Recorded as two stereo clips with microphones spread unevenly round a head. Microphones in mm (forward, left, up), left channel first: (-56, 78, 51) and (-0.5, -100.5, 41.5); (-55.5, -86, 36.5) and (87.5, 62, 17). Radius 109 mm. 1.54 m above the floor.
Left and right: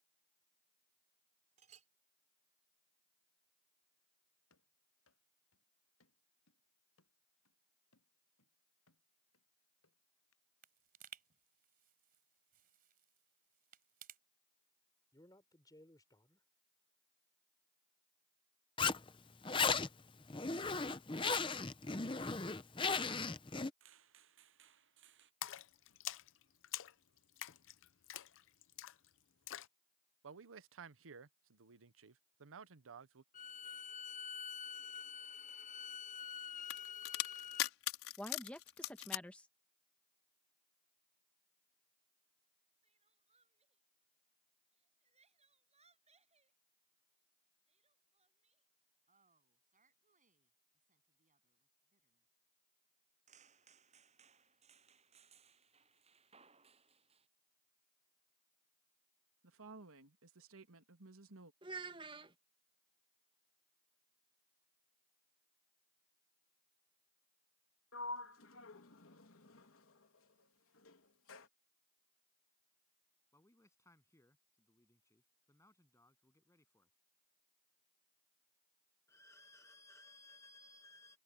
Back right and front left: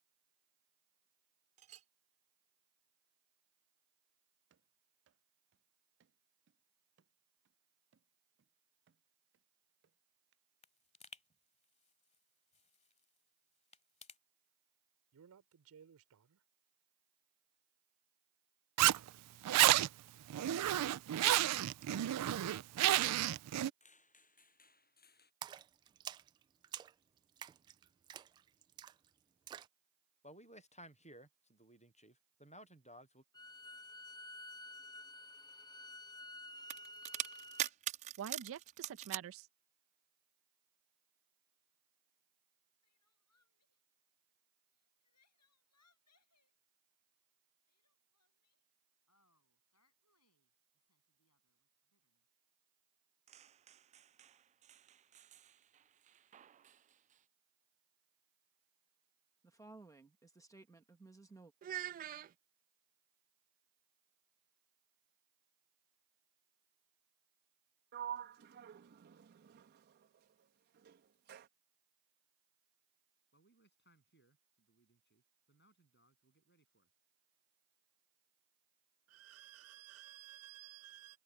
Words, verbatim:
You're not the jailer's daughter? While we waste time here, said the leading chief, the mountain dogs will... Why object to such matters? The following is the statement of Missus Noble. Mama. While we waste time here, said the leading chief, the mountain dogs will get ready for us.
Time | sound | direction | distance
1.6 | a clink | 15° right | ?
4.5 | running footsteps | 85° left | ?
10.6 | a pop | 100° right | ?
15.1 | a man speaking | 35° left | ?
18.8 | a zipper | 40° left | ?
23.8 | footsteps | 80° right | ?
25.4 | a splash | 120° left | ?
30.2 | a man speaking | 75° right | ?
33.3 | a violin | 155° left | ?
36.7 | a crack | 105° left | ?
38.2 | a woman speaking | 25° left | ?
42.8 | crying | 130° right | ?
49.1 | a woman speaking | 120° right | ?
53.3 | footsteps | 15° right | ?
59.4 | a woman speaking | 60° right | ?
61.6 | a child speaking | 5° right | ?
67.9 | a sliding door | 90° left | ?
73.3 | a man speaking | straight behind | ?
79.1 | a violin | 30° left | ?